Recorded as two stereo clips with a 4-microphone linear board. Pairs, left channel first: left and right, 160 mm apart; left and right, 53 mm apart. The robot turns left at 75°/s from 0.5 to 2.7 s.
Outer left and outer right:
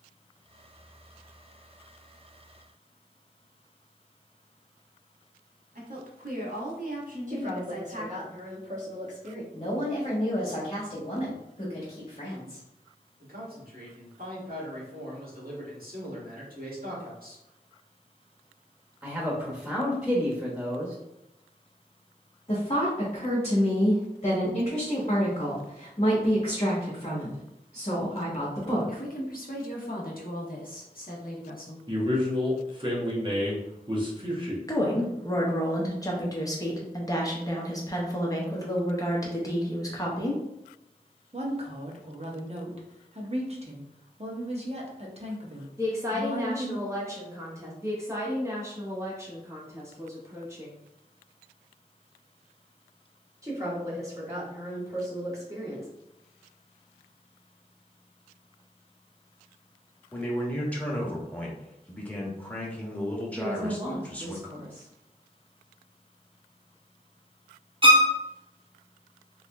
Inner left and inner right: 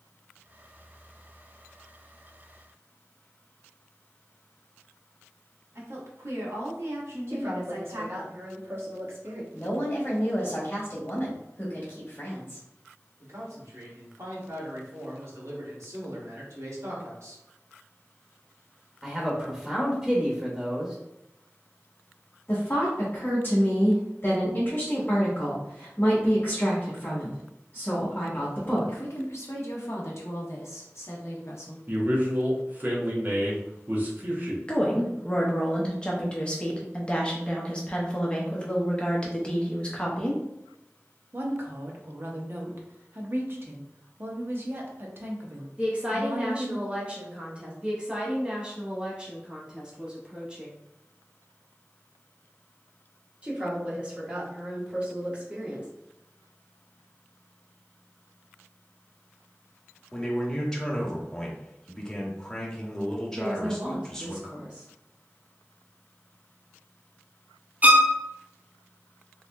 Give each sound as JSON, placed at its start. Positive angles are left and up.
{"t": 5.8, "sound": "a woman speaking", "side_deg": -60, "distance_m": 1.2}
{"t": 7.3, "sound": "a woman speaking", "side_deg": -50, "distance_m": 1.2}
{"t": 9.5, "sound": "a woman speaking", "side_deg": 40, "distance_m": 1.3}
{"t": 13.2, "sound": "a man speaking", "side_deg": -70, "distance_m": 1.4}
{"t": 19.0, "sound": "a man speaking", "side_deg": -5, "distance_m": 0.8}
{"t": 22.5, "sound": "a woman speaking", "side_deg": 40, "distance_m": 1.4}
{"t": 28.9, "sound": "a woman speaking", "side_deg": 65, "distance_m": 1.0}
{"t": 31.9, "sound": "a man speaking", "side_deg": -30, "distance_m": 1.2}
{"t": 34.7, "sound": "a woman speaking", "side_deg": 20, "distance_m": 0.8}
{"t": 41.3, "sound": "a woman speaking", "side_deg": -40, "distance_m": 0.9}
{"t": 45.8, "sound": "a woman speaking", "side_deg": -20, "distance_m": 0.9}
{"t": 47.8, "sound": "a woman speaking", "side_deg": -15, "distance_m": 1.0}
{"t": 53.4, "sound": "a woman speaking", "side_deg": -20, "distance_m": 1.3}
{"t": 60.1, "sound": "a man speaking", "side_deg": 10, "distance_m": 0.8}
{"t": 63.4, "sound": "a woman speaking", "side_deg": -15, "distance_m": 0.7}
{"t": 67.8, "sound": "a violin", "side_deg": -35, "distance_m": 0.5}